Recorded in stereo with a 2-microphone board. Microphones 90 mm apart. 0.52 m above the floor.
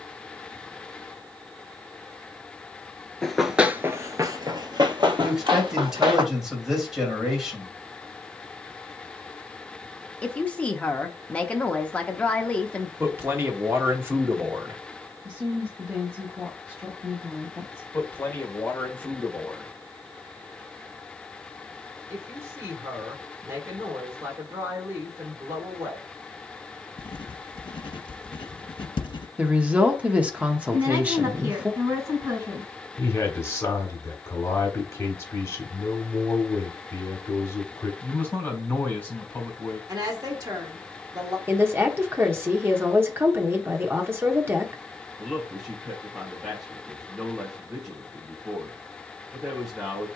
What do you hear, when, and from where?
3.2 s running footsteps: 5° left (ahead or behind), 0.6 m; by 6.2 s 65° right (ahead or behind), 1.5 m
5.2 s a man speaking: 5° right (ahead or behind), 2.5 m
10.2 s a woman speaking: 15° left (ahead or behind), 0.6 m
13.0 s a man speaking: 25° right (ahead or behind), 0.9 m
15.2 s a woman speaking: 30° right (ahead or behind), 1.5 m
17.9 s a man speaking: 20° left (ahead or behind), 1.9 m
22.1 s a woman speaking: 30° right (ahead or behind), 2 m
27.0 s writing: 65° left (ahead or behind), 0.6 m
29.4 s a woman speaking: 15° right (ahead or behind), 0.7 m
30.7 s a woman speaking: 35° right (ahead or behind), 2.5 m
33.0 s a man speaking: 30° left (ahead or behind), 1.4 m
38.0 s a man speaking: 15° left (ahead or behind), 2.5 m
39.9 s a woman speaking: 45° right (ahead or behind), 1.6 m
41.5 s a woman speaking: 25° right (ahead or behind), 0.9 m
45.2 s a man speaking: 5° right (ahead or behind), 1.7 m